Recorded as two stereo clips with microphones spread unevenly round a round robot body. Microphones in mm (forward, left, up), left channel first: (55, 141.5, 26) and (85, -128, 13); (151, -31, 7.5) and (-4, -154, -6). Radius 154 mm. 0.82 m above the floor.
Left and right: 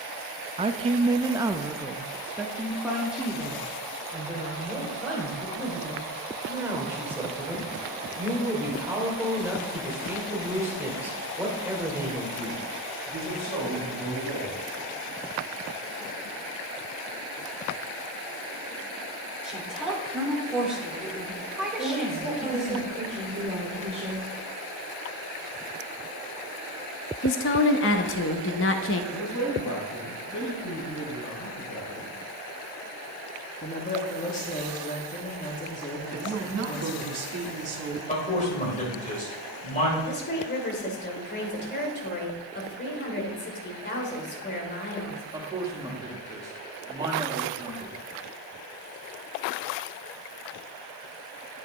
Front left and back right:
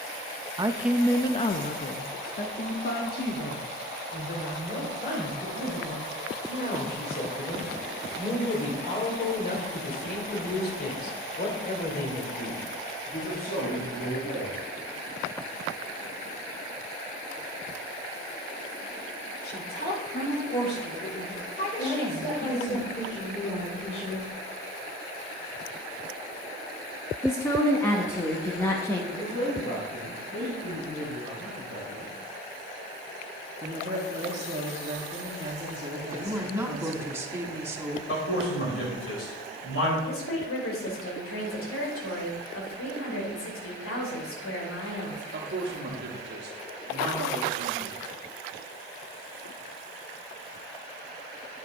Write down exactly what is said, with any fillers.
I came in an hour ago, expecting to find Cheeseman, and then I knew Simon was visiting. Now, she said to him, you will be powerful enough to deceive the Blue Sphinx, whatever they may do. This is so very bad. Chantal Colonel Forster would be quite ashamed of his tone and attitude did not change. Of course, my hypnotist. My this great river system drains a territory of three hundred sixty thousand square miles. Of course, my hypnotist. My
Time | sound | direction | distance
0.6 | a woman speaking | 120° right | 0.6 m
6.5 | a woman speaking | straight ahead | 3 m
13.1 | a man speaking | straight ahead | 5.5 m
19.4 | a woman speaking | 5° left | 3 m
21.8 | a woman speaking | 15° right | 3 m
27.2 | a woman speaking | 115° left | 1.0 m
29.1 | a man speaking | 80° left | 3.5 m
33.6 | a woman speaking | 160° left | 1.5 m
36.1 | a woman speaking | 65° right | 2 m
38.1 | a man speaking | 35° left | 3.5 m
40.0 | a woman speaking | 45° left | 3 m
45.3 | a man speaking | 160° right | 1.9 m